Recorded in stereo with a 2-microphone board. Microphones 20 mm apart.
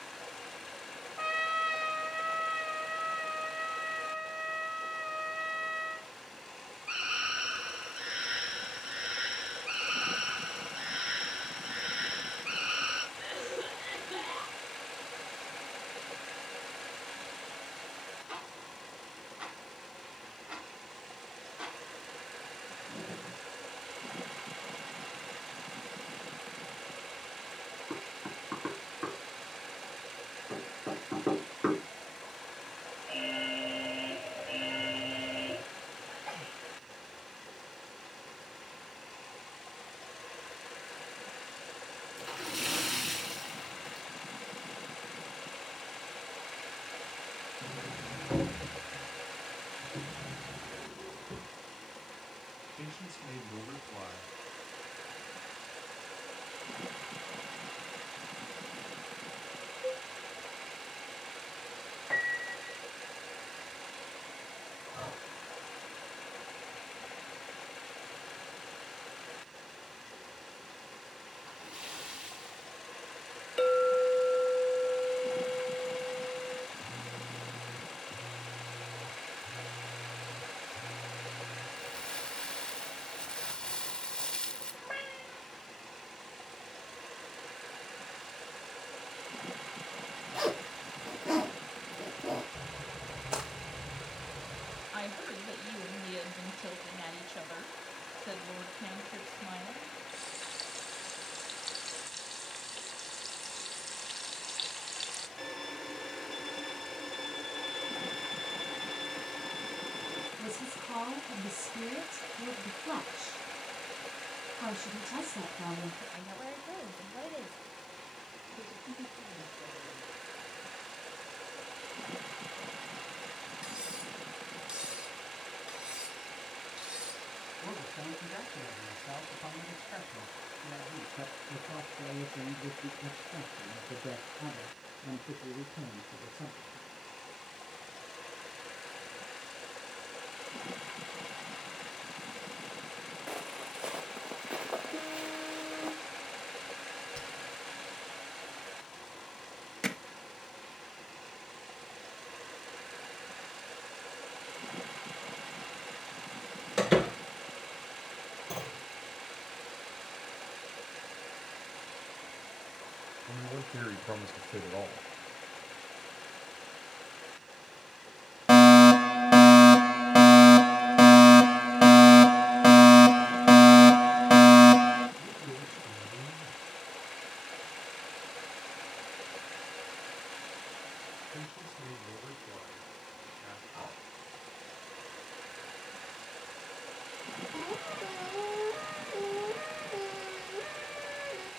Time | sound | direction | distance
1.2 | a trumpet | 30° right (ahead or behind) | 2 m
6.9 | a scream | 55° right (ahead or behind) | 3 m
13.1 | a cough | 25° right (ahead or behind) | 6 m
18.3 | ticking | 65° right (ahead or behind) | 3.5 m
22.8 | a drawer | 10° right (ahead or behind) | 3.5 m
27.9 | knocking | 60° right (ahead or behind) | 3.5 m
33.1 | an alarm | 15° left (ahead or behind) | 4 m
36.1 | a sneeze | 25° right (ahead or behind) | 6.5 m
42.2 | a splash | 5° right (ahead or behind) | 4.5 m
47.6 | a sliding door | 65° right (ahead or behind) | 3.5 m
52.8 | a man speaking | 5° left (ahead or behind) | 2.5 m
59.8 | a cowbell | 80° right | 2.5 m
62.1 | a piano | 35° right (ahead or behind) | 2 m
64.9 | breathing | 60° right (ahead or behind) | 4.5 m
71.4 | a splash | 60° right (ahead or behind) | 6.5 m
73.6 | a clink | 15° left (ahead or behind) | 0.5 m
76.8 | a phone buzzing | 60° right (ahead or behind) | 3 m
81.8 | crumpling | 45° left (ahead or behind) | 1.3 m
84.8 | a cat meowing | 25° left (ahead or behind) | 4 m
90.3 | a zipper | 25° right (ahead or behind) | 4 m
92.5 | a splash | 45° right (ahead or behind) | 6 m
94.9 | a woman speaking | centre (ahead or behind) | 1.5 m
100.1 | frying | 5° left (ahead or behind) | 1.5 m
105.4 | a violin | 5° left (ahead or behind) | 1.6 m
110.4 | a woman speaking | 15° right (ahead or behind) | 2.5 m
116.0 | a woman speaking | 10° right (ahead or behind) | 1.2 m
118.5 | a woman speaking | 70° right (ahead or behind) | 4.5 m
123.6 | cutlery clinking | 55° right (ahead or behind) | 2 m
127.6 | a man speaking | 40° left (ahead or behind) | 1.9 m
131.2 | a man speaking | 65° right (ahead or behind) | 2.5 m
143.3 | footsteps | 15° right (ahead or behind) | 1.1 m
144.9 | an alarm | 55° right (ahead or behind) | 6 m
147.2 | whispering | 50° left (ahead or behind) | 1.6 m
149.8 | hammering | 25° left (ahead or behind) | 1.1 m
156.8 | a door slam | 15° right (ahead or behind) | 3 m
158.5 | a clunk | 15° right (ahead or behind) | 5.5 m
163.3 | a man speaking | 15° right (ahead or behind) | 0.9 m
168.5 | a fire alarm | 20° right (ahead or behind) | 1.9 m
175.2 | a man speaking | 55° right (ahead or behind) | 6.5 m
181.3 | a man speaking | 65° right (ahead or behind) | 4 m
183.7 | breathing | 55° right (ahead or behind) | 2.5 m
187.5 | a squeak | 40° right (ahead or behind) | 5 m